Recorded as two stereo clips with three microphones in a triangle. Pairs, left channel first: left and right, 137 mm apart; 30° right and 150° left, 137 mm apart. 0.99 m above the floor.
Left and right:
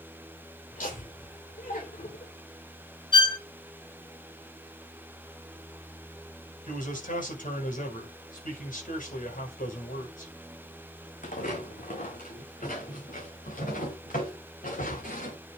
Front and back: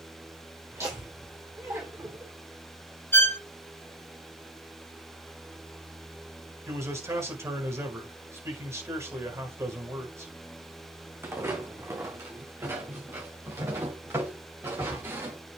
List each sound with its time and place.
0.7 s laughter: 80° left, 3.5 m
3.1 s a violin: 40° left, 1.7 m
6.7 s a man speaking: 80° left, 5 m
11.2 s footsteps: 80° left, 3 m; by 15.4 s 75° left, 7.5 m